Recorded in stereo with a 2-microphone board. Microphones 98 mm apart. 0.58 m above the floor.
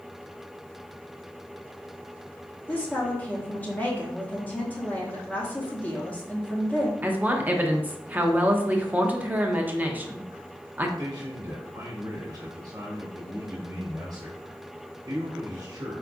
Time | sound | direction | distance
2.7 | a woman speaking | 15° left (ahead or behind) | 0.9 m
7.0 | a woman speaking | 20° right (ahead or behind) | 0.6 m
11.0 | a man speaking | 40° right (ahead or behind) | 1.6 m